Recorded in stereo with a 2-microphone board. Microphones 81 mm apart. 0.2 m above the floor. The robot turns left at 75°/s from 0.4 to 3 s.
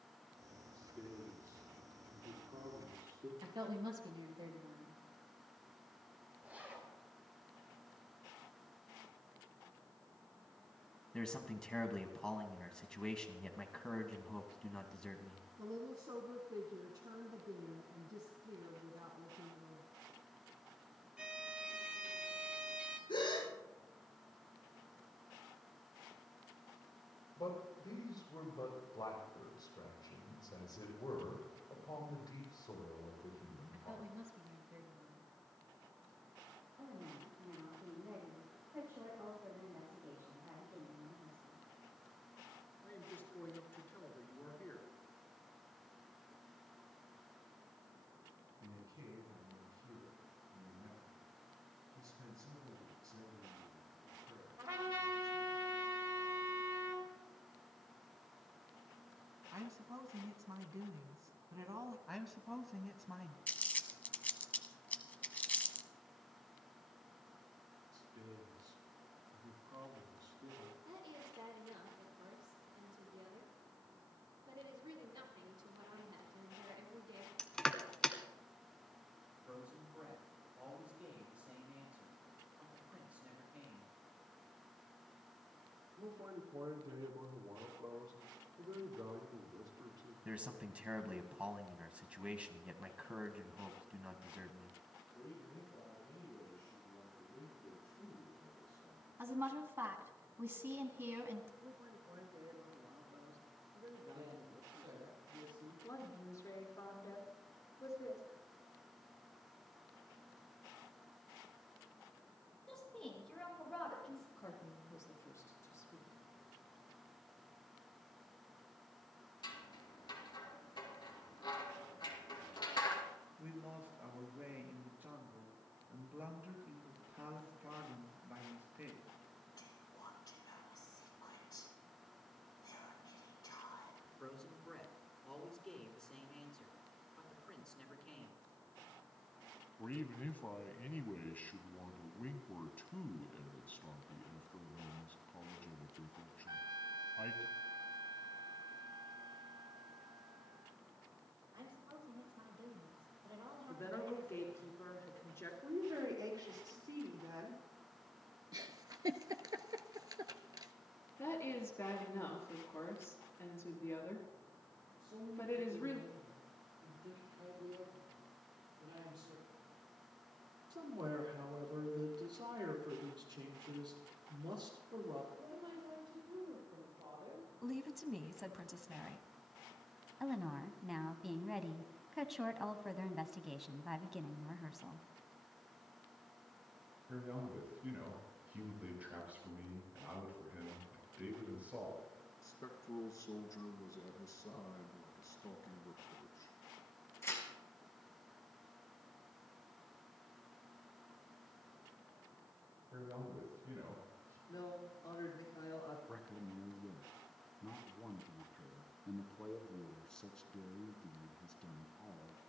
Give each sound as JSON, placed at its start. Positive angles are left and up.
{"t": 0.7, "sound": "a man speaking", "azimuth_deg": 30, "distance_m": 4.0}
{"t": 3.4, "sound": "a woman speaking", "side_deg": -65, "distance_m": 3.5}
{"t": 6.4, "sound": "a zipper", "side_deg": -15, "distance_m": 4.5}
{"t": 11.1, "sound": "a man speaking", "side_deg": 10, "distance_m": 1.5}
{"t": 15.6, "sound": "a woman speaking", "side_deg": -55, "distance_m": 1.7}
{"t": 21.2, "sound": "a violin", "side_deg": -10, "distance_m": 2.0}
{"t": 23.1, "sound": "a gasp", "side_deg": 80, "distance_m": 8.5}
{"t": 27.4, "sound": "a man speaking", "side_deg": 55, "distance_m": 7.0}
{"t": 33.7, "sound": "a woman speaking", "side_deg": -35, "distance_m": 3.0}
{"t": 36.8, "sound": "a woman speaking", "side_deg": -30, "distance_m": 9.0}
{"t": 42.8, "sound": "a man speaking", "side_deg": 25, "distance_m": 2.5}
{"t": 48.6, "sound": "a man speaking", "side_deg": -45, "distance_m": 8.0}
{"t": 54.6, "sound": "a trumpet", "side_deg": -55, "distance_m": 4.5}
{"t": 59.5, "sound": "a woman speaking", "side_deg": -40, "distance_m": 1.6}
{"t": 62.1, "sound": "a woman speaking", "side_deg": 0, "distance_m": 1.0}
{"t": 63.5, "sound": "crumpling", "side_deg": 20, "distance_m": 0.7}
{"t": 67.9, "sound": "a man speaking", "side_deg": -55, "distance_m": 2.5}
{"t": 70.8, "sound": "a woman speaking", "side_deg": -70, "distance_m": 4.5}
{"t": 77.4, "sound": "crushing", "side_deg": 10, "distance_m": 1.0}
{"t": 79.3, "sound": "a man speaking", "side_deg": -15, "distance_m": 7.5}
{"t": 86.0, "sound": "a man speaking", "side_deg": -60, "distance_m": 4.5}
{"t": 90.2, "sound": "a man speaking", "side_deg": -15, "distance_m": 1.3}
{"t": 95.1, "sound": "a man speaking", "side_deg": 20, "distance_m": 9.5}
{"t": 99.2, "sound": "a woman speaking", "side_deg": -30, "distance_m": 1.9}
{"t": 101.6, "sound": "a man speaking", "side_deg": -50, "distance_m": 3.0}
{"t": 104.1, "sound": "a man speaking", "side_deg": -80, "distance_m": 8.5}
{"t": 105.8, "sound": "a woman speaking", "side_deg": 45, "distance_m": 4.0}
{"t": 112.7, "sound": "a woman speaking", "side_deg": 10, "distance_m": 6.5}
{"t": 114.4, "sound": "a woman speaking", "side_deg": 40, "distance_m": 3.5}
{"t": 119.4, "sound": "scissors", "side_deg": 70, "distance_m": 3.5}
{"t": 123.4, "sound": "a man speaking", "side_deg": -20, "distance_m": 3.0}
{"t": 129.6, "sound": "whispering", "side_deg": 55, "distance_m": 5.5}
{"t": 134.0, "sound": "a man speaking", "side_deg": 5, "distance_m": 3.0}
{"t": 139.8, "sound": "a man speaking", "side_deg": 20, "distance_m": 1.0}
{"t": 146.5, "sound": "a trumpet", "side_deg": -60, "distance_m": 0.5}
{"t": 151.5, "sound": "a woman speaking", "side_deg": -65, "distance_m": 5.5}
{"t": 153.7, "sound": "a woman speaking", "side_deg": 30, "distance_m": 2.5}
{"t": 155.6, "sound": "a woman speaking", "side_deg": -50, "distance_m": 4.5}
{"t": 158.5, "sound": "a giggle", "side_deg": -55, "distance_m": 0.7}
{"t": 161.2, "sound": "a woman speaking", "side_deg": 35, "distance_m": 3.5}
{"t": 165.0, "sound": "a man speaking", "side_deg": -75, "distance_m": 4.5}
{"t": 170.7, "sound": "a man speaking", "side_deg": -65, "distance_m": 5.0}
{"t": 175.3, "sound": "a woman speaking", "side_deg": -75, "distance_m": 5.5}
{"t": 177.6, "sound": "a woman speaking", "side_deg": 0, "distance_m": 1.0}
{"t": 180.2, "sound": "a woman speaking", "side_deg": -5, "distance_m": 1.0}
{"t": 187.1, "sound": "a man speaking", "side_deg": -15, "distance_m": 5.5}
{"t": 192.4, "sound": "a man speaking", "side_deg": 45, "distance_m": 2.0}
{"t": 197.2, "sound": "tearing paper", "side_deg": 35, "distance_m": 3.0}
{"t": 202.9, "sound": "a man speaking", "side_deg": -35, "distance_m": 7.0}
{"t": 204.5, "sound": "a man speaking", "side_deg": 55, "distance_m": 4.0}
{"t": 206.1, "sound": "a man speaking", "side_deg": 5, "distance_m": 1.8}